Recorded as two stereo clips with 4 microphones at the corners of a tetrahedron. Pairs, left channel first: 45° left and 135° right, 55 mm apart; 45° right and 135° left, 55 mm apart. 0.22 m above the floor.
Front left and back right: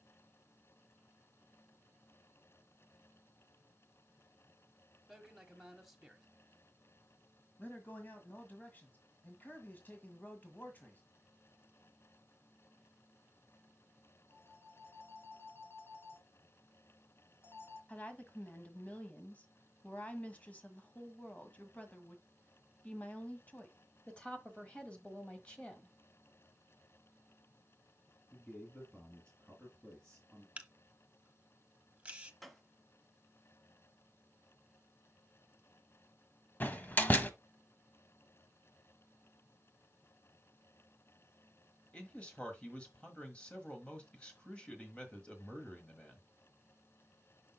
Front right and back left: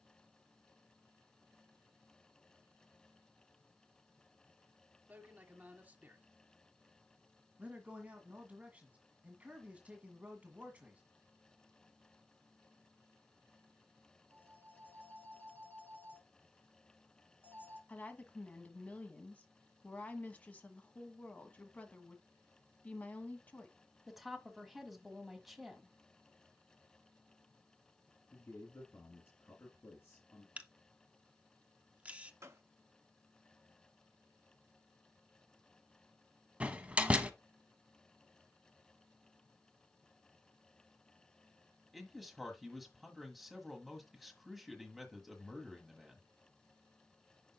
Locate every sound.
5.1 s a man speaking: 140° left, 1.3 m
7.6 s a man speaking: 80° left, 1.7 m
14.3 s a phone ringing: 5° left, 1.6 m
17.9 s a woman speaking: straight ahead, 1.2 m
24.1 s a woman speaking: 50° left, 1.4 m
28.3 s a man speaking: 20° right, 2.5 m
30.6 s a camera shutter: 175° left, 0.8 m
32.4 s a gunshot: 135° left, 0.7 m
36.6 s a door slam: 80° left, 0.9 m
41.9 s a man speaking: 45° left, 1.6 m